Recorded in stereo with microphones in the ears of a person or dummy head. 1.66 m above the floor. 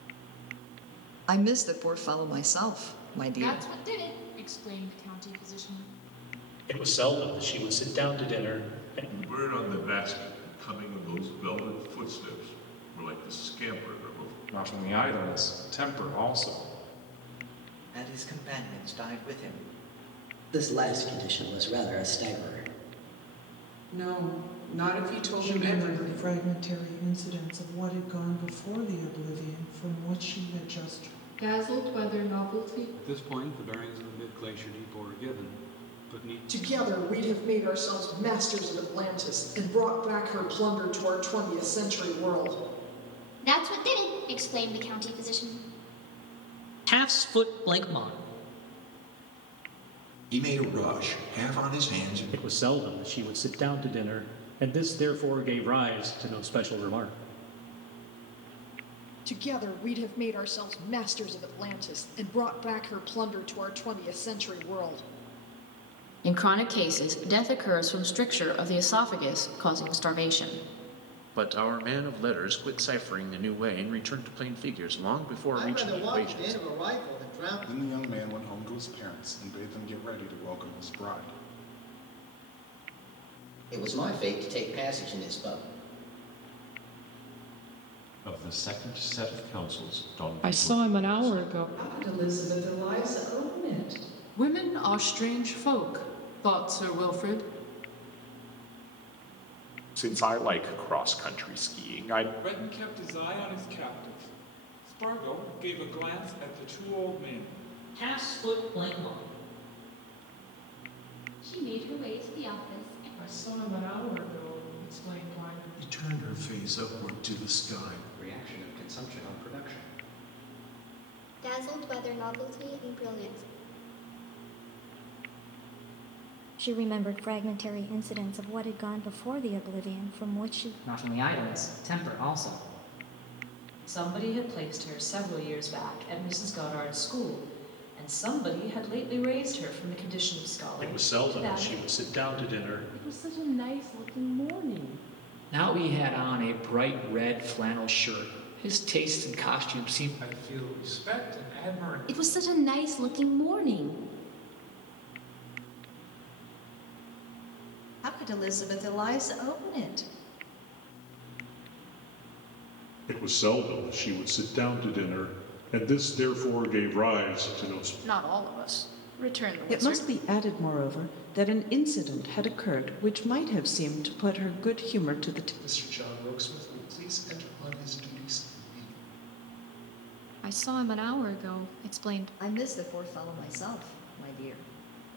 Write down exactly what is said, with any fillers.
I missed the poor fellow myself, my dear. That's what did it, exclaimed the county physician. It was seldom that she would sit down to dinner. And the bird on the basket, coming of those velvet footsteps, were like the scamper of a... Not only idleness, temper also. And his companions died with him. This last condition was rather a staggerer. No, not if you told him everything. Fragmentary incidents of what had gone before the oblivion from what she had just... Dazzled by their novelty. At this point, the bearings of the mid-glacier depot were given, but need... Together, we'd have made ourselves masters of Atlantis and brought back her plunder to our twentieth century world. That's what did it, exclaimed the county physician. Half's foot Blankmon. He made a rush, half on his hands. It was seldom that she would sit down to dinner, and this therefore gave rise to no special remark. Together, we'd have made ourselves masters of Atlantis and brought back her plunder to our twentieth century world. In chronic cases, death occurs from stricture of the esophagus, causing starvation. But our man of letters quit ciphering the new way and returned to plain figures long before I reaching the equations. I read a end of a rifle that drowned. Then the young man went home to his parents and bade them get ready to welcome his bride. It was my fate to take passage in this boat. Of the second set of councils, Don... I saw him an hour ago. Not Elizabeth Eliza, open it. Women are strange folk, thought Sir Wilfrid. Since I like cross-country skiing, I... Redden kept his eye on his captive. Spargo gave a glance at the two old men. Half-foot Blankmon. She made her way to the office and... I saw him an hour ago, explained Wyman. He turned her face upward to the sky. Reaction of consumption on production. Dazzled by their novelty and brilliance. She remembered fragmentary incidents of what had gone before the oblivion from which she... Not only idleness, temper also. Somebody had placed her several years back at Missus Goddard's school, and somebody had lately raised her from the condition of scholar. It was seldom that she would sit down to dinner. It was such a nice-looking morning. Now he had on a bright red flannel shirt. His taste in costume seemed... I feel respect and admiration. It was such a nice-looking morning. How could Elizabeth Eliza open it? It was seldom she would sit down to dinner, and this therefore gave rise to no... Not all of us. Returned the wizard. It must be added, moreover, that an incident had occurred which might have seemed to put her good humor to the... Mister John Rokesmith, will please enter on his duties. I saw him an hour ago, explained. I missed the poor fellow myself, my dear.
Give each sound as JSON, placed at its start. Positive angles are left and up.
{"t": 1.3, "sound": "a woman speaking", "side_deg": -85, "distance_m": 0.7}
{"t": 3.4, "sound": "a woman speaking", "side_deg": 50, "distance_m": 1.1}
{"t": 6.7, "sound": "a man speaking", "side_deg": 65, "distance_m": 3.5}
{"t": 9.1, "sound": "a man speaking", "side_deg": 75, "distance_m": 6.0}
{"t": 14.5, "sound": "a man speaking", "side_deg": 55, "distance_m": 2.0}
{"t": 17.9, "sound": "a man speaking", "side_deg": 0, "distance_m": 3.0}
{"t": 20.5, "sound": "a man speaking", "side_deg": -40, "distance_m": 2.5}
{"t": 23.9, "sound": "a woman speaking", "side_deg": -40, "distance_m": 4.0}
{"t": 25.4, "sound": "a woman speaking", "side_deg": 35, "distance_m": 4.5}
{"t": 31.4, "sound": "a woman speaking", "side_deg": 60, "distance_m": 5.5}
{"t": 33.0, "sound": "a man speaking", "side_deg": -5, "distance_m": 1.3}
{"t": 36.5, "sound": "a woman speaking", "side_deg": -35, "distance_m": 3.0}
{"t": 43.4, "sound": "a woman speaking", "side_deg": 50, "distance_m": 1.7}
{"t": 46.9, "sound": "a man speaking", "side_deg": 70, "distance_m": 0.6}
{"t": 50.3, "sound": "a man speaking", "side_deg": -60, "distance_m": 2.5}
{"t": 52.3, "sound": "a man speaking", "side_deg": -65, "distance_m": 0.6}
{"t": 59.3, "sound": "a woman speaking", "side_deg": 40, "distance_m": 0.7}
{"t": 66.2, "sound": "a woman speaking", "side_deg": 60, "distance_m": 0.9}
{"t": 71.4, "sound": "a man speaking", "side_deg": -60, "distance_m": 0.7}
{"t": 75.5, "sound": "a man speaking", "side_deg": -65, "distance_m": 3.0}
{"t": 77.7, "sound": "a man speaking", "side_deg": 30, "distance_m": 1.6}
{"t": 83.7, "sound": "a man speaking", "side_deg": 10, "distance_m": 5.0}
{"t": 88.2, "sound": "a man speaking", "side_deg": 15, "distance_m": 1.7}
{"t": 90.4, "sound": "a woman speaking", "side_deg": -30, "distance_m": 0.6}
{"t": 91.8, "sound": "a woman speaking", "side_deg": -45, "distance_m": 5.0}
{"t": 94.4, "sound": "a woman speaking", "side_deg": 50, "distance_m": 1.3}
{"t": 100.0, "sound": "a man speaking", "side_deg": 5, "distance_m": 1.0}
{"t": 102.4, "sound": "a man speaking", "side_deg": 55, "distance_m": 3.0}
{"t": 108.0, "sound": "a man speaking", "side_deg": 40, "distance_m": 5.0}
{"t": 111.4, "sound": "a woman speaking", "side_deg": 55, "distance_m": 6.5}
{"t": 113.2, "sound": "a woman speaking", "side_deg": 45, "distance_m": 5.5}
{"t": 115.8, "sound": "a man speaking", "side_deg": 65, "distance_m": 6.0}
{"t": 118.2, "sound": "a man speaking", "side_deg": 5, "distance_m": 4.0}
{"t": 121.4, "sound": "a woman speaking", "side_deg": 60, "distance_m": 2.5}
{"t": 126.6, "sound": "a woman speaking", "side_deg": -10, "distance_m": 0.5}
{"t": 130.8, "sound": "a man speaking", "side_deg": 50, "distance_m": 1.0}
{"t": 133.9, "sound": "a woman speaking", "side_deg": 10, "distance_m": 4.0}
{"t": 140.8, "sound": "a man speaking", "side_deg": 75, "distance_m": 3.5}
{"t": 142.9, "sound": "a woman speaking", "side_deg": -10, "distance_m": 1.0}
{"t": 145.5, "sound": "a man speaking", "side_deg": -45, "distance_m": 1.5}
{"t": 150.2, "sound": "a man speaking", "side_deg": -15, "distance_m": 3.5}
{"t": 152.1, "sound": "a woman speaking", "side_deg": -80, "distance_m": 0.9}
{"t": 158.0, "sound": "a woman speaking", "side_deg": 55, "distance_m": 1.6}
{"t": 163.1, "sound": "a man speaking", "side_deg": 45, "distance_m": 0.9}
{"t": 168.0, "sound": "a woman speaking", "side_deg": -65, "distance_m": 0.9}
{"t": 169.7, "sound": "a woman speaking", "side_deg": 45, "distance_m": 0.7}
{"t": 175.6, "sound": "a man speaking", "side_deg": -40, "distance_m": 4.0}
{"t": 180.4, "sound": "a woman speaking", "side_deg": -70, "distance_m": 0.6}
{"t": 182.4, "sound": "a woman speaking", "side_deg": 45, "distance_m": 0.7}